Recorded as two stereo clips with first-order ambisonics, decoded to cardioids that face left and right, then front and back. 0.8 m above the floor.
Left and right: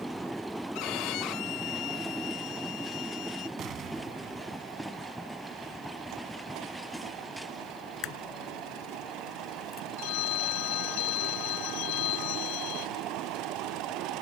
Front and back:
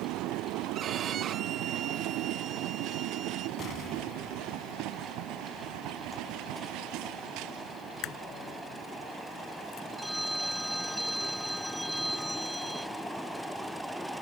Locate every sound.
0.8 s a violin: 120° left
3.6 s an explosion: 45° right
8.0 s a crack: 45° left
10.0 s a phone ringing: 90° left